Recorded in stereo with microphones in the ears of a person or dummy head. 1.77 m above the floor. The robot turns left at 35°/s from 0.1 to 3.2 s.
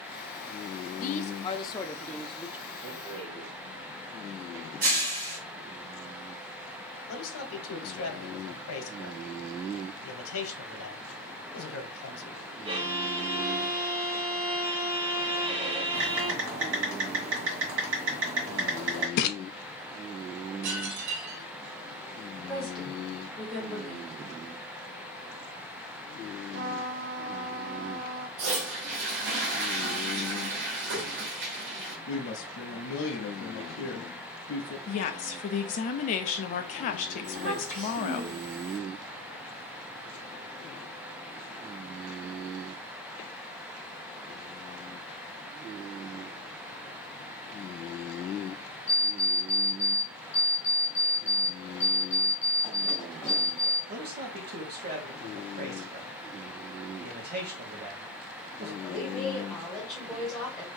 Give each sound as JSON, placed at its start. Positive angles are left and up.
{"t": 1.0, "sound": "a man speaking", "azimuth_deg": 50, "distance_m": 0.6}
{"t": 2.8, "sound": "a rattle", "side_deg": -60, "distance_m": 1.7}
{"t": 7.1, "sound": "a man speaking", "side_deg": 85, "distance_m": 1.2}
{"t": 12.7, "sound": "a violin", "side_deg": -35, "distance_m": 0.9}
{"t": 15.9, "sound": "typing on a keyboard", "side_deg": -75, "distance_m": 1.8}
{"t": 19.2, "sound": "a splash", "side_deg": 60, "distance_m": 0.6}
{"t": 20.6, "sound": "dishes clattering", "side_deg": -60, "distance_m": 1.8}
{"t": 22.5, "sound": "a woman speaking", "side_deg": 0, "distance_m": 1.6}
{"t": 26.5, "sound": "a trumpet", "side_deg": -65, "distance_m": 0.6}
{"t": 28.4, "sound": "a toilet flushing", "side_deg": -65, "distance_m": 1.5}
{"t": 32.1, "sound": "a woman speaking", "side_deg": 70, "distance_m": 1.0}
{"t": 34.9, "sound": "a woman speaking", "side_deg": 45, "distance_m": 0.6}
{"t": 37.2, "sound": "a child speaking", "side_deg": -55, "distance_m": 2.0}
{"t": 48.9, "sound": "an alarm clock", "side_deg": 15, "distance_m": 1.9}
{"t": 53.9, "sound": "a man speaking", "side_deg": -50, "distance_m": 1.2}
{"t": 58.8, "sound": "a woman speaking", "side_deg": 10, "distance_m": 1.8}